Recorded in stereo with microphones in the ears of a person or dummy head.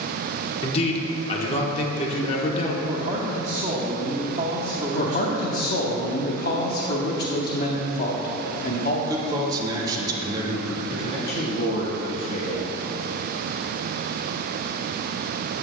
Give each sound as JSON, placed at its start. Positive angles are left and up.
{"t": 0.6, "sound": "a man speaking", "side_deg": 30, "distance_m": 0.7}
{"t": 2.9, "sound": "a man speaking", "side_deg": -35, "distance_m": 0.8}
{"t": 4.9, "sound": "a man speaking", "side_deg": 50, "distance_m": 0.8}
{"t": 9.1, "sound": "a man speaking", "side_deg": -20, "distance_m": 1.1}
{"t": 10.9, "sound": "a man speaking", "side_deg": 60, "distance_m": 1.4}